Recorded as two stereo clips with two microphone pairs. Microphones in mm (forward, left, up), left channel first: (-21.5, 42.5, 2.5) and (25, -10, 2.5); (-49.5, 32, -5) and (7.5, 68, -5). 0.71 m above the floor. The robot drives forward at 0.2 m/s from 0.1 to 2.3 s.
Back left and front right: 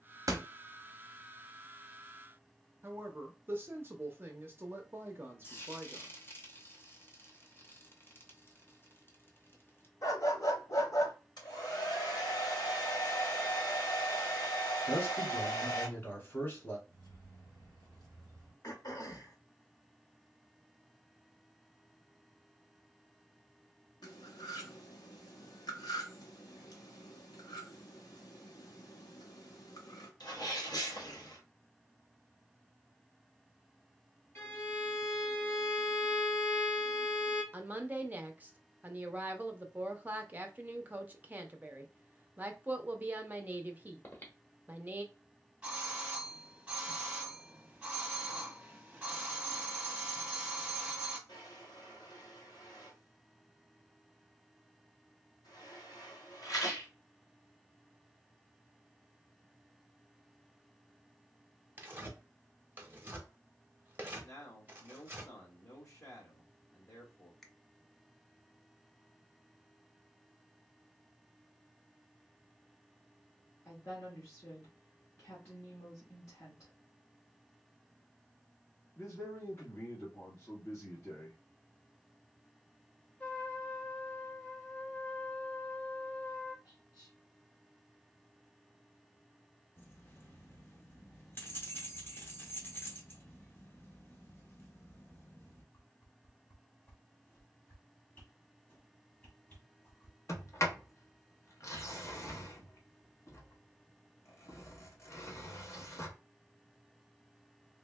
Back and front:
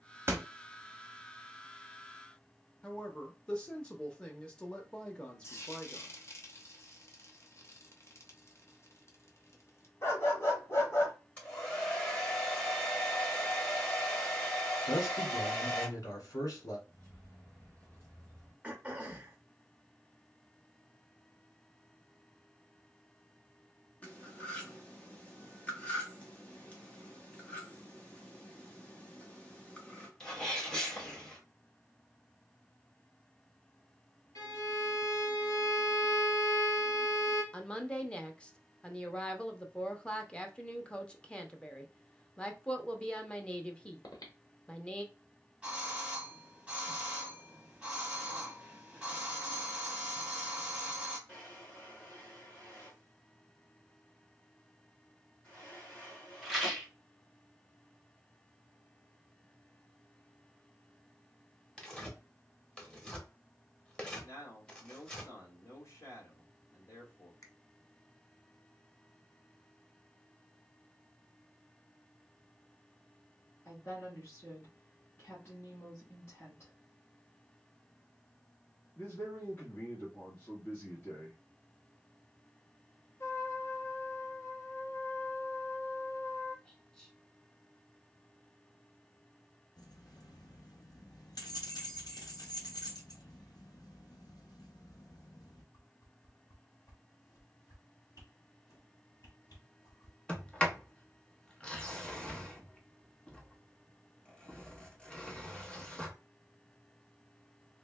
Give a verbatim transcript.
However, the sensible thing is to let bygones be bygones. Let's begin and edit our first level. On Monday next, on the arrival of the four o'clock afternoon coach at Canterbury, my foot will be on my native heath. My name... Now, no sun, no shadow, and therefore... I then understood Captain Nemo's intent. It is very inconvenient upon so busy a day.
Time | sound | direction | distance
0.3 | a door slam | 15° right | 0.8 m
2.8 | a woman speaking | 85° right | 0.6 m
5.4 | frying | 175° left | 0.7 m
10.0 | a dog barking | 160° left | 1.0 m
11.4 | a hair dryer | 145° left | 2 m
14.9 | a man speaking | 175° right | 1.7 m
16.9 | keys jangling | 145° left | 2.5 m
18.6 | throat clearing | 105° left | 1.0 m
24.0 | cutlery clinking | 140° left | 1.1 m
30.2 | a sneeze | 135° left | 1.9 m
34.4 | a violin | 175° left | 2 m
37.5 | a woman speaking | 90° right | 0.5 m
44.0 | breathing | 175° right | 1.0 m
45.6 | a doorbell | 10° right | 1.0 m
51.3 | a drawer | 145° left | 2 m
56.4 | a rattle | 115° left | 1.4 m
61.8 | tearing paper | 85° right | 0.9 m
64.2 | a man speaking | 165° left | 1.6 m
67.4 | a finger snap | 145° right | 0.5 m
73.7 | a woman speaking | 165° left | 1.6 m
79.0 | a man speaking | 160° left | 1.4 m
83.2 | a trumpet | 170° right | 0.7 m
86.7 | whispering | 135° left | 2.5 m
89.8 | keys jangling | 170° right | 0.9 m
95.7 | a whoosh | 170° right | 1.4 m
100.3 | a sliding door | 145° left | 0.9 m